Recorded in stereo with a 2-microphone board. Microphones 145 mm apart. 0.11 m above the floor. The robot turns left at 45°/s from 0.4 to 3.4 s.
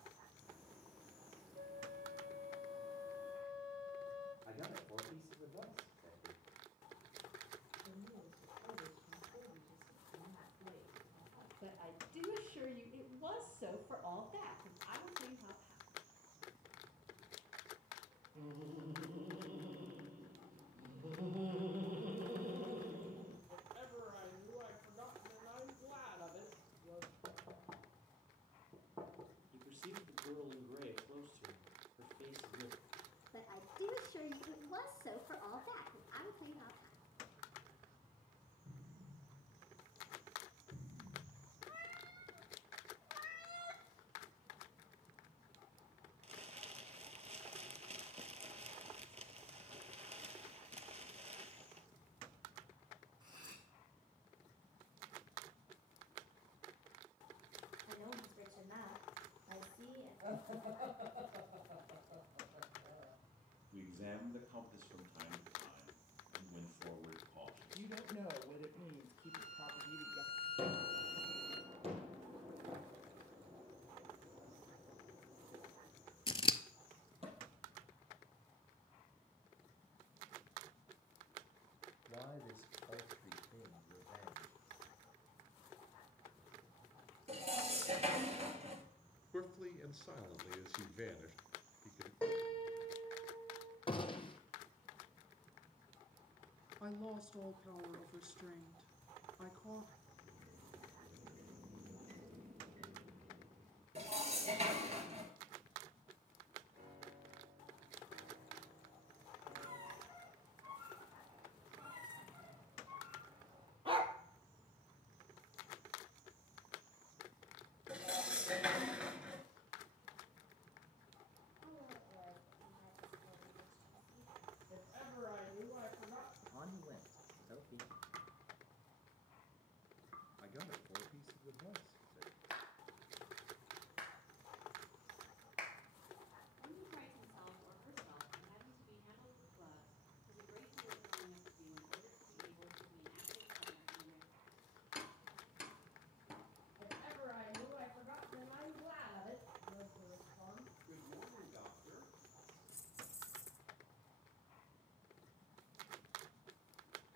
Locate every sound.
1.6 s a flute: 90° right, 1.1 m; by 4.3 s 175° right, 1.1 m
4.5 s a man speaking: 50° right (ahead or behind), 5.5 m
7.8 s a woman speaking: 75° right (ahead or behind), 6.5 m
11.6 s a woman speaking: 65° right (ahead or behind), 2.5 m
18.4 s laughter: 65° right (ahead or behind), 2.5 m
23.5 s a woman speaking: 45° right (ahead or behind), 3 m
27.2 s knocking: 30° right (ahead or behind), 4.5 m
29.5 s a man speaking: 60° right (ahead or behind), 2.5 m
33.3 s a woman speaking: 20° left (ahead or behind), 1.4 m
38.6 s an explosion: 65° right (ahead or behind), 7 m
41.7 s a cat meowing: 30° right (ahead or behind), 1.3 m
46.2 s crumpling: 50° right (ahead or behind), 0.6 m
53.2 s cutlery clinking: 30° right (ahead or behind), 4 m
57.9 s a woman speaking: 65° right (ahead or behind), 4.5 m
60.2 s laughter: 65° right (ahead or behind), 5.5 m
63.7 s a man speaking: 65° right (ahead or behind), 3.5 m
67.7 s a woman speaking: 15° right (ahead or behind), 2.5 m
69.2 s a violin: 75° right (ahead or behind), 7 m
70.6 s a gunshot: 45° right (ahead or behind), 3.5 m
76.3 s scissors: 40° left (ahead or behind), 0.6 m
82.1 s a man speaking: 15° left (ahead or behind), 1.4 m
87.3 s dishes clattering: 50° right (ahead or behind), 1.5 m
89.3 s a man speaking: 5° right (ahead or behind), 1.3 m
92.2 s a piano: 10° left (ahead or behind), 2.5 m
93.9 s a gunshot: 35° left (ahead or behind), 1.0 m
96.8 s a woman speaking: 5° right (ahead or behind), 1.1 m
99.9 s a sliding door: 55° right (ahead or behind), 1.6 m
104.0 s dishes clattering: 50° right (ahead or behind), 1.3 m
106.7 s a piano: 65° right (ahead or behind), 6.5 m
109.6 s a squeak: 30° right (ahead or behind), 2 m
113.8 s a dog barking: 35° right (ahead or behind), 1.1 m
117.9 s dishes clattering: 10° right (ahead or behind), 1.0 m
121.6 s a woman speaking: 60° right (ahead or behind), 6 m
124.7 s a woman speaking: 60° right (ahead or behind), 3 m
126.4 s a man speaking: 20° right (ahead or behind), 1.1 m
127.9 s knocking: 20° right (ahead or behind), 1.3 m
130.4 s a man speaking: centre (ahead or behind), 1.5 m
132.5 s a clap: 10° right (ahead or behind), 2 m
136.6 s a woman speaking: 45° right (ahead or behind), 5 m
143.2 s keys jangling: 15° left (ahead or behind), 1.0 m
144.9 s tapping: 5° right (ahead or behind), 1.0 m
146.8 s a woman speaking: 65° right (ahead or behind), 4.5 m
150.9 s a man speaking: 75° right (ahead or behind), 5 m
152.7 s keys jangling: 20° left (ahead or behind), 0.8 m